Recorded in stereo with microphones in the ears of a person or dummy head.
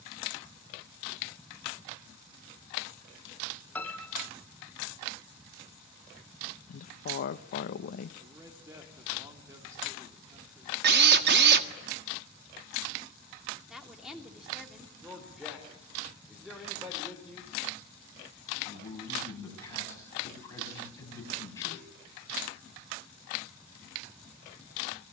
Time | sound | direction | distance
3.8 | a piano | 15° left (ahead or behind) | 0.8 m
6.7 | a woman speaking | 45° left (ahead or behind) | 0.9 m
8.2 | a man speaking | 20° right (ahead or behind) | 2.5 m
10.8 | a drill | 65° right (ahead or behind) | 1.5 m
13.7 | a woman speaking | 5° right (ahead or behind) | 3 m
15.0 | a man speaking | centre (ahead or behind) | 4 m
18.6 | a man speaking | 15° left (ahead or behind) | 8.5 m